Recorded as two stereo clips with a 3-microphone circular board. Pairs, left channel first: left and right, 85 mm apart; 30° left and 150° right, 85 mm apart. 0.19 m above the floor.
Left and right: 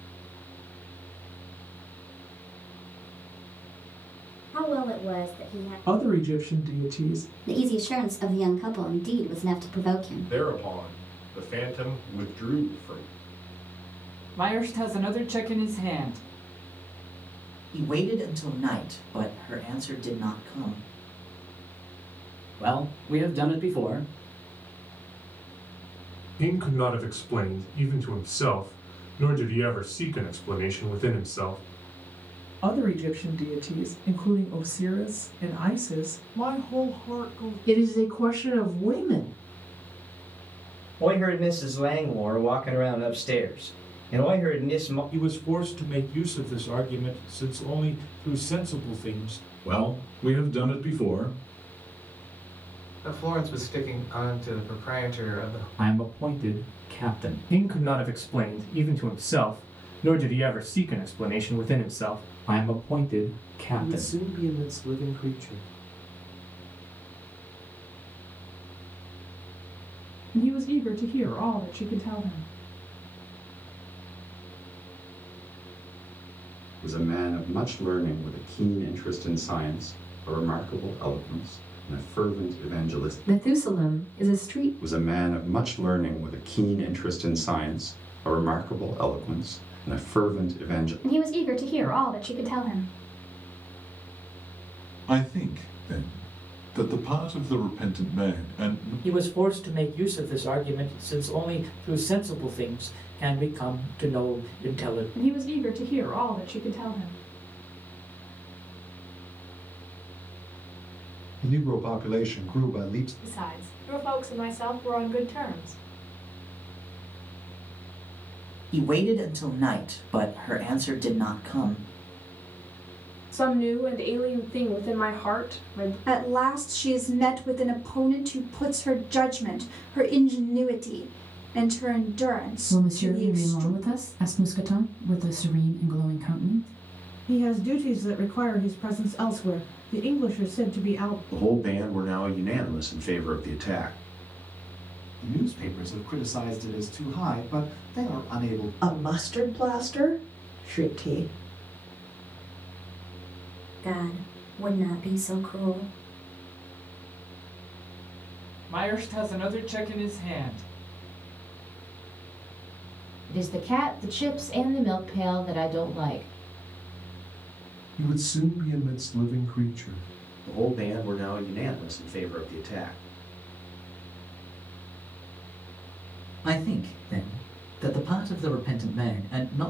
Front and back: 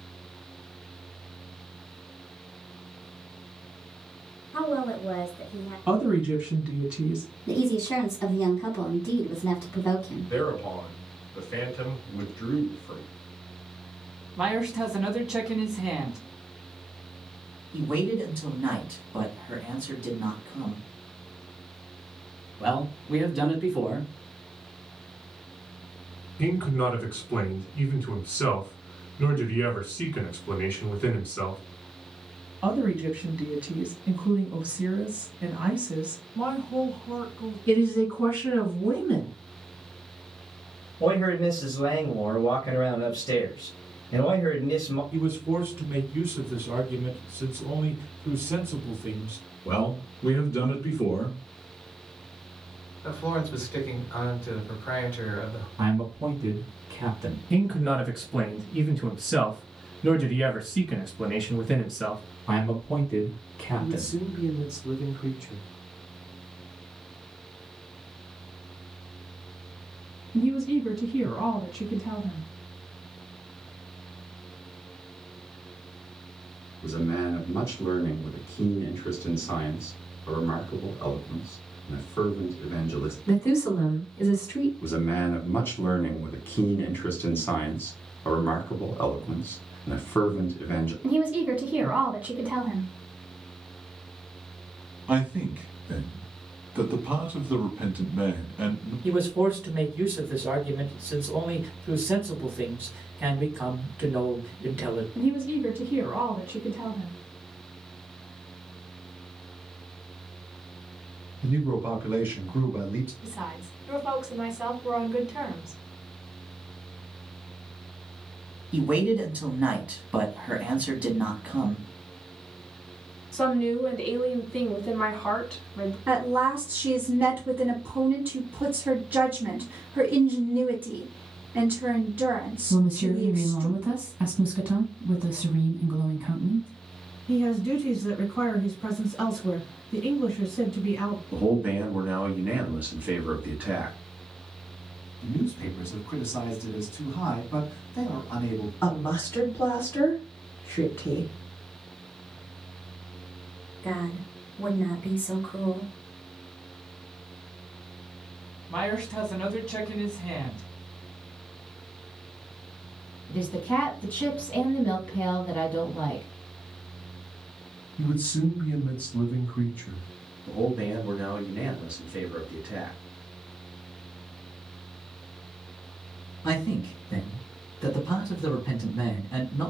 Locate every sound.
4.5 s a woman speaking: 80° left, 2 m
5.9 s a woman speaking: 80° right, 1.8 m
7.5 s a woman speaking: 15° left, 1.8 m
10.3 s a man speaking: 40° left, 2 m
14.4 s a man speaking: 70° right, 1.1 m
17.7 s a man speaking: 150° right, 1.1 m
22.6 s a man speaking: 65° right, 1.2 m
26.4 s a man speaking: 90° left, 2 m
32.6 s a woman speaking: 105° right, 1.0 m
36.4 s a woman speaking: 95° left, 1.6 m
37.7 s a woman speaking: 80° left, 2 m
41.0 s a man speaking: 15° left, 1.5 m
45.1 s a man speaking: 175° left, 1.3 m
49.6 s a man speaking: 5° left, 2 m
53.0 s a man speaking: 70° left, 2 m
55.8 s a man speaking: 160° right, 1.7 m
57.5 s a man speaking: 110° left, 1.5 m
62.5 s a man speaking: 100° left, 1.3 m
63.8 s a man speaking: 80° right, 1.4 m
70.3 s a woman speaking: 120° left, 1.8 m
76.8 s a man speaking: 60° left, 2.0 m
83.3 s a woman speaking: 55° left, 1.9 m
84.8 s a man speaking: 10° right, 1.1 m
91.0 s a woman speaking: 160° left, 1.1 m
95.1 s a man speaking: 140° right, 1.0 m
99.0 s a man speaking: 115° right, 1.5 m
105.2 s a woman speaking: 140° right, 1.1 m
111.4 s a man speaking: 165° left, 1.5 m
113.2 s a woman speaking: 135° left, 1.2 m
118.7 s a man speaking: 105° right, 1.0 m
123.3 s a woman speaking: 105° left, 1.5 m
126.1 s a woman speaking: 175° left, 1.1 m
132.7 s a woman speaking: 85° right, 1.8 m
137.3 s a woman speaking: 115° left, 1.5 m
141.3 s a man speaking: 150° right, 1.2 m
145.2 s a man speaking: 30° left, 1.8 m
148.8 s a woman speaking: 5° right, 1.3 m
153.8 s a woman speaking: 10° left, 1.4 m
158.7 s a man speaking: 30° right, 1.3 m
163.3 s a woman speaking: 20° right, 1.7 m
168.0 s a man speaking: 10° left, 1.1 m
170.5 s a man speaking: 160° left, 1.0 m
176.4 s a man speaking: 5° left, 1.5 m